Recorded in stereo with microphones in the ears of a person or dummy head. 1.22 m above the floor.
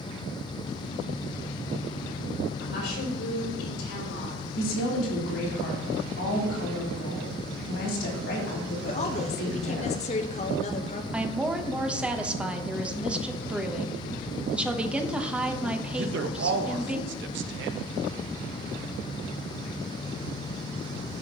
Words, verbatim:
A mushroom grew in town. We sailed into a great harbor, all the color of gold. When I stepped right out of the boat, obviously it became necessary to call another property. I am more and more satisfied there is mischief brewing, and shall begin to hide my papers and be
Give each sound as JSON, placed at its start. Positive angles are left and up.
{"t": 2.6, "sound": "a woman speaking", "side_deg": 80, "distance_m": 4.0}
{"t": 4.5, "sound": "a woman speaking", "side_deg": 70, "distance_m": 3.5}
{"t": 8.9, "sound": "a woman speaking", "side_deg": 30, "distance_m": 0.6}
{"t": 11.1, "sound": "a woman speaking", "side_deg": -5, "distance_m": 0.9}
{"t": 16.0, "sound": "a man speaking", "side_deg": -60, "distance_m": 1.0}